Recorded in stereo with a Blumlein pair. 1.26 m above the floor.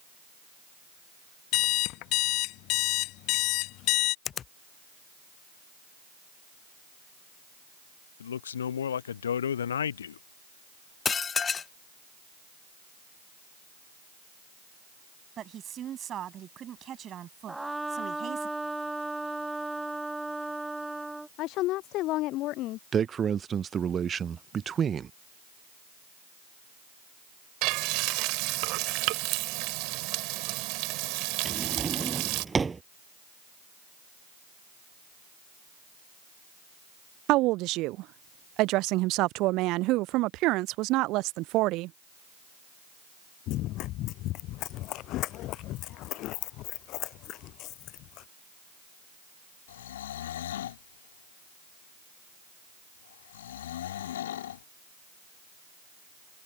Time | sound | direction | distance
1.5 | an alarm clock | 40° left | ?
4.2 | a finger snap | 25° left | ?
8.2 | a man speaking | 65° left | ?
11.1 | dishes clattering | 20° left | ?
15.4 | a woman speaking | 25° right | ?
17.5 | a trumpet | 5° right | ?
21.4 | a woman speaking | 35° left | ?
22.9 | a man speaking | 20° right | ?
27.6 | frying | 40° right | ?
31.4 | a drawer | 15° right | ?
37.3 | a woman speaking | 40° right | ?
43.5 | running footsteps | 35° left | ?
49.7 | snoring | 60° left | ?